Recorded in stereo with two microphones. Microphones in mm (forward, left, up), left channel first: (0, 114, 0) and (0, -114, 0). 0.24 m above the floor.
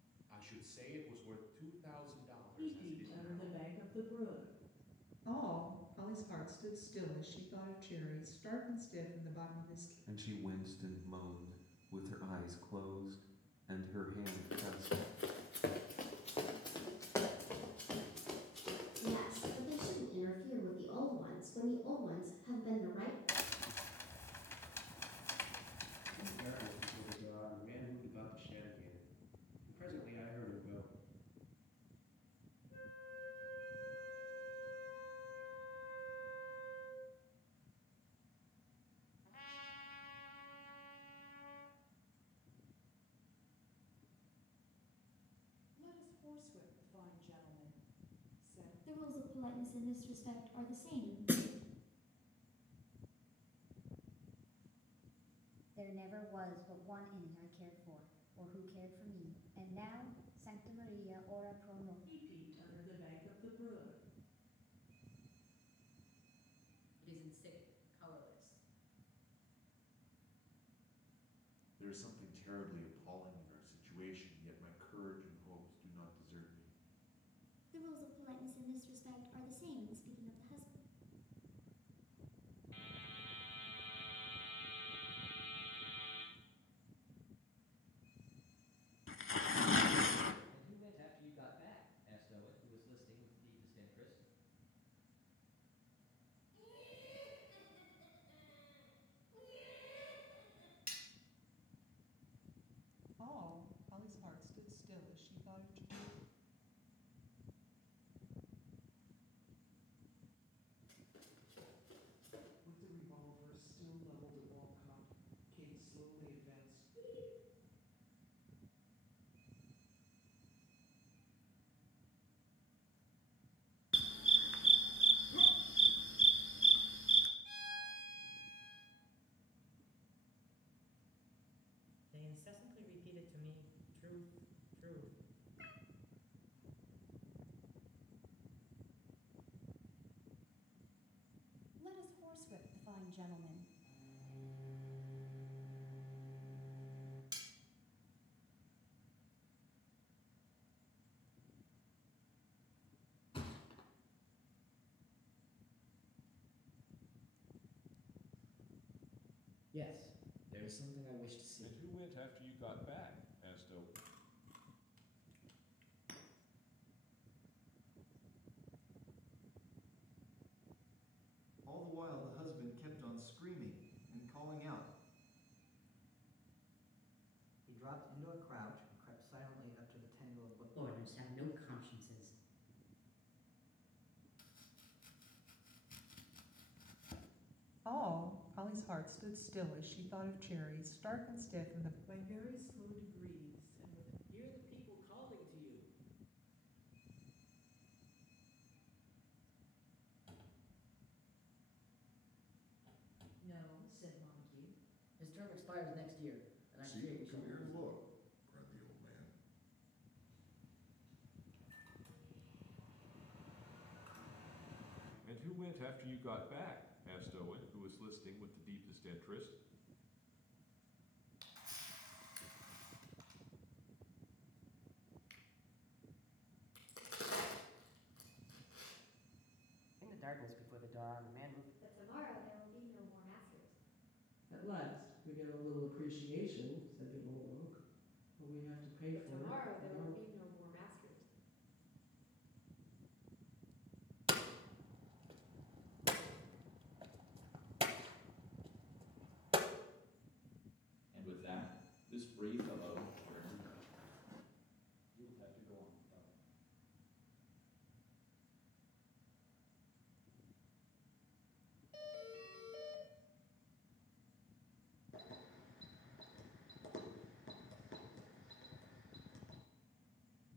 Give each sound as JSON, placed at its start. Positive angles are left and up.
{"t": 0.3, "sound": "a man speaking", "side_deg": -5, "distance_m": 4.5}
{"t": 2.6, "sound": "a woman speaking", "side_deg": 20, "distance_m": 5.5}
{"t": 5.2, "sound": "a woman speaking", "side_deg": 50, "distance_m": 3.5}
{"t": 10.1, "sound": "a man speaking", "side_deg": -20, "distance_m": 1.7}
{"t": 14.3, "sound": "running footsteps", "side_deg": 70, "distance_m": 1.6}
{"t": 19.0, "sound": "a woman speaking", "side_deg": 25, "distance_m": 3.0}
{"t": 23.3, "sound": "a crack", "side_deg": 10, "distance_m": 0.5}
{"t": 26.2, "sound": "a man speaking", "side_deg": 50, "distance_m": 4.5}
{"t": 32.7, "sound": "a flute", "side_deg": 40, "distance_m": 5.5}
{"t": 39.2, "sound": "a trumpet", "side_deg": 40, "distance_m": 0.9}
{"t": 45.8, "sound": "a woman speaking", "side_deg": 25, "distance_m": 5.0}
{"t": 48.9, "sound": "a woman speaking", "side_deg": 30, "distance_m": 1.6}
{"t": 51.3, "sound": "a snare drum", "side_deg": -10, "distance_m": 0.9}
{"t": 55.8, "sound": "a woman speaking", "side_deg": -10, "distance_m": 1.3}
{"t": 62.0, "sound": "a woman speaking", "side_deg": 50, "distance_m": 5.5}
{"t": 67.0, "sound": "a woman speaking", "side_deg": 60, "distance_m": 3.5}
{"t": 71.8, "sound": "a man speaking", "side_deg": 30, "distance_m": 3.0}
{"t": 77.7, "sound": "a woman speaking", "side_deg": -35, "distance_m": 2.5}
{"t": 82.7, "sound": "a buzzer", "side_deg": 15, "distance_m": 2.5}
{"t": 89.1, "sound": "tearing paper", "side_deg": 65, "distance_m": 0.6}
{"t": 90.5, "sound": "a man speaking", "side_deg": 45, "distance_m": 1.5}
{"t": 96.5, "sound": "laughter", "side_deg": 75, "distance_m": 4.5}
{"t": 100.9, "sound": "cutlery clinking", "side_deg": -40, "distance_m": 0.9}
{"t": 103.2, "sound": "a woman speaking", "side_deg": -30, "distance_m": 1.4}
{"t": 105.9, "sound": "a snare drum", "side_deg": 35, "distance_m": 3.0}
{"t": 110.9, "sound": "running footsteps", "side_deg": 80, "distance_m": 4.0}
{"t": 112.6, "sound": "a woman speaking", "side_deg": 20, "distance_m": 4.5}
{"t": 116.9, "sound": "laughter", "side_deg": -10, "distance_m": 4.0}
{"t": 123.9, "sound": "a dog barking", "side_deg": 60, "distance_m": 0.9}
{"t": 127.5, "sound": "a violin", "side_deg": -45, "distance_m": 1.8}
{"t": 132.1, "sound": "a man speaking", "side_deg": -35, "distance_m": 2.5}
{"t": 135.6, "sound": "a cat meowing", "side_deg": -60, "distance_m": 0.9}
{"t": 141.8, "sound": "a woman speaking", "side_deg": -30, "distance_m": 1.1}
{"t": 143.8, "sound": "a microwave", "side_deg": 25, "distance_m": 1.4}
{"t": 147.3, "sound": "cutlery clinking", "side_deg": -20, "distance_m": 0.8}
{"t": 153.3, "sound": "a thud", "side_deg": 25, "distance_m": 1.3}
{"t": 159.7, "sound": "a man speaking", "side_deg": -15, "distance_m": 4.0}
{"t": 161.6, "sound": "a man speaking", "side_deg": 25, "distance_m": 1.1}
{"t": 163.9, "sound": "chewing", "side_deg": -40, "distance_m": 1.4}
{"t": 166.1, "sound": "a clink", "side_deg": -40, "distance_m": 1.5}
{"t": 171.7, "sound": "a man speaking", "side_deg": -10, "distance_m": 2.5}
{"t": 177.7, "sound": "a man speaking", "side_deg": -15, "distance_m": 2.5}
{"t": 180.8, "sound": "a woman speaking", "side_deg": 55, "distance_m": 4.0}
{"t": 184.4, "sound": "chopping", "side_deg": 40, "distance_m": 0.7}
{"t": 187.8, "sound": "a woman speaking", "side_deg": -10, "distance_m": 1.0}
{"t": 192.1, "sound": "a woman speaking", "side_deg": 10, "distance_m": 4.0}
{"t": 194.3, "sound": "a man speaking", "side_deg": 40, "distance_m": 3.0}
{"t": 200.3, "sound": "a cupboard door", "side_deg": -25, "distance_m": 1.4}
{"t": 203.4, "sound": "a woman speaking", "side_deg": 60, "distance_m": 3.5}
{"t": 205.2, "sound": "a man speaking", "side_deg": -5, "distance_m": 4.0}
{"t": 206.8, "sound": "a man speaking", "side_deg": 55, "distance_m": 2.5}
{"t": 210.2, "sound": "a microwave", "side_deg": -25, "distance_m": 2.5}
{"t": 215.2, "sound": "a man speaking", "side_deg": -10, "distance_m": 1.5}
{"t": 221.4, "sound": "a camera shutter", "side_deg": -15, "distance_m": 2.5}
{"t": 225.3, "sound": "a finger snap", "side_deg": -45, "distance_m": 1.8}
{"t": 226.8, "sound": "a crack", "side_deg": 80, "distance_m": 3.0}
{"t": 230.0, "sound": "a man speaking", "side_deg": -15, "distance_m": 1.3}
{"t": 231.8, "sound": "a woman speaking", "side_deg": 35, "distance_m": 6.5}
{"t": 234.5, "sound": "a woman speaking", "side_deg": 35, "distance_m": 2.5}
{"t": 239.1, "sound": "a woman speaking", "side_deg": 75, "distance_m": 4.5}
{"t": 244.3, "sound": "hammering", "side_deg": -25, "distance_m": 0.8}
{"t": 251.1, "sound": "a man speaking", "side_deg": 25, "distance_m": 5.0}
{"t": 252.6, "sound": "running footsteps", "side_deg": 65, "distance_m": 1.5}
{"t": 255.1, "sound": "a man speaking", "side_deg": 25, "distance_m": 4.5}
{"t": 261.9, "sound": "a doorbell", "side_deg": -25, "distance_m": 2.5}
{"t": 265.1, "sound": "keys jangling", "side_deg": 60, "distance_m": 2.0}